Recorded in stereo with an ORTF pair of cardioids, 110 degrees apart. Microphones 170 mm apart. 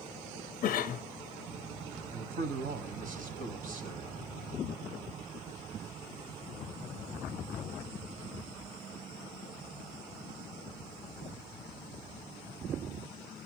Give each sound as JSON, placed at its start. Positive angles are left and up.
{"t": 0.6, "sound": "a cough", "azimuth_deg": 55, "distance_m": 0.7}
{"t": 2.1, "sound": "a man speaking", "azimuth_deg": -50, "distance_m": 1.7}